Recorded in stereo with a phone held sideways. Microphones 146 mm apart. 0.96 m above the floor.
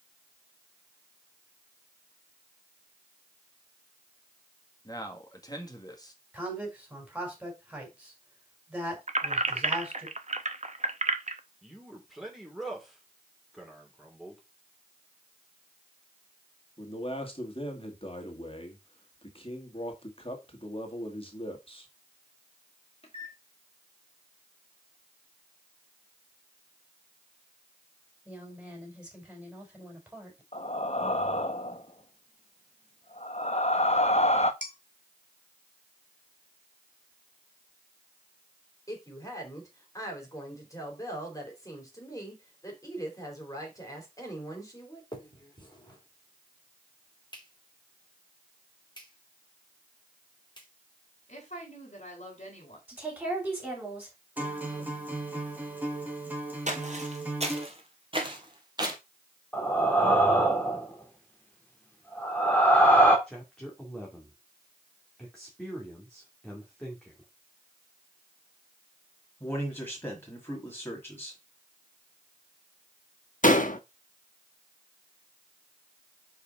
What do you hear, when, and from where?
4.8 s a man speaking: 25° left (ahead or behind), 1.7 m
6.3 s a man speaking: 10° right (ahead or behind), 4 m
9.1 s keys jangling: 55° right (ahead or behind), 0.8 m
11.6 s a man speaking: centre (ahead or behind), 3 m
16.8 s a man speaking: 40° left (ahead or behind), 1.8 m
23.0 s a microwave: 40° left (ahead or behind), 1.6 m
28.2 s a woman speaking: 10° right (ahead or behind), 4 m
30.5 s breathing: 50° left (ahead or behind), 0.6 m
34.6 s dishes clattering: 55° left (ahead or behind), 3.5 m
38.9 s a woman speaking: 20° left (ahead or behind), 3 m
45.1 s a finger snap: 30° left (ahead or behind), 3 m
51.3 s a woman speaking: 60° left (ahead or behind), 3.5 m
52.9 s a woman speaking: 15° right (ahead or behind), 3.5 m
54.4 s a guitar: 10° right (ahead or behind), 1.9 m
56.7 s footsteps: 55° right (ahead or behind), 1.7 m; by 59.0 s 25° right (ahead or behind), 1.9 m
59.5 s breathing: 10° left (ahead or behind), 2 m
63.3 s a man speaking: 5° left (ahead or behind), 1.9 m
69.4 s a man speaking: 15° left (ahead or behind), 1.7 m
73.4 s a door slam: 65° left (ahead or behind), 0.8 m